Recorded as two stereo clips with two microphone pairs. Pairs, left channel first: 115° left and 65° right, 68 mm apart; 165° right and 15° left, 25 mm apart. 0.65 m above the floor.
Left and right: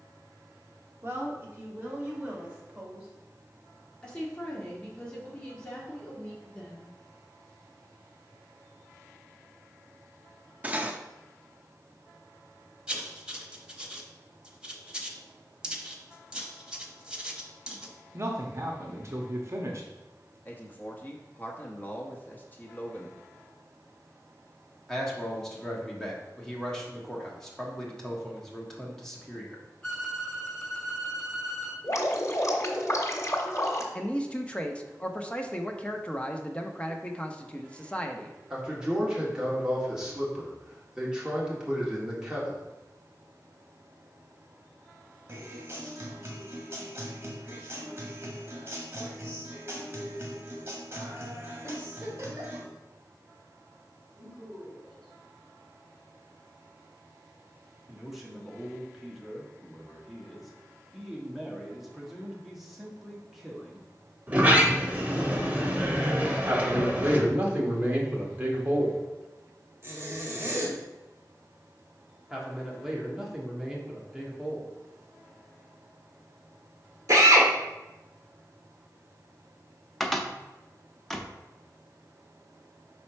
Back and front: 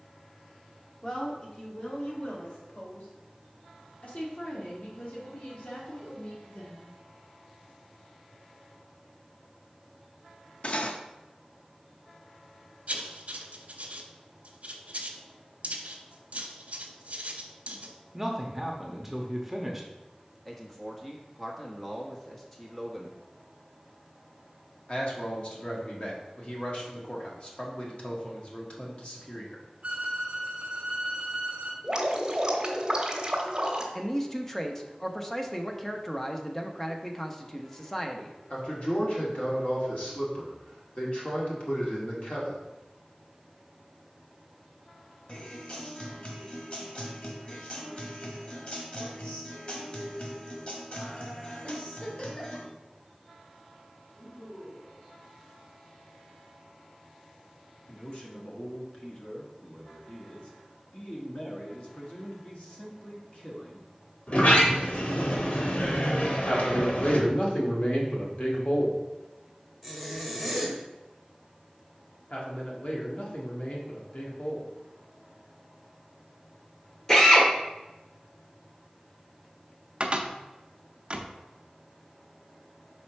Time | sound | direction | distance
1.0 | a woman speaking | 115° right | 1.6 m
4.0 | a woman speaking | 175° right | 1.2 m
10.6 | cutlery clinking | 140° right | 0.5 m
12.9 | writing | 15° left | 0.8 m
18.1 | a man speaking | 65° right | 0.8 m
20.4 | a man speaking | 125° left | 1.1 m
24.9 | a man speaking | 170° right | 1.5 m
29.8 | a violin | 35° left | 1.2 m
31.8 | dripping | 80° left | 1.0 m
34.0 | a man speaking | 145° left | 0.6 m
38.5 | a man speaking | 145° right | 1.9 m
45.3 | a guitar | 120° right | 1.4 m
51.6 | a giggle | 120° right | 2.0 m
54.1 | a woman speaking | 170° right | 3.5 m
57.9 | a man speaking | 155° right | 1.4 m
64.3 | a sliding door | 135° right | 0.9 m
66.5 | a man speaking | 135° right | 1.5 m
69.8 | a zipper | 90° right | 1.4 m
72.3 | a man speaking | 150° right | 1.1 m
77.1 | a drill | 105° right | 1.5 m
80.0 | a cupboard door | 35° left | 0.6 m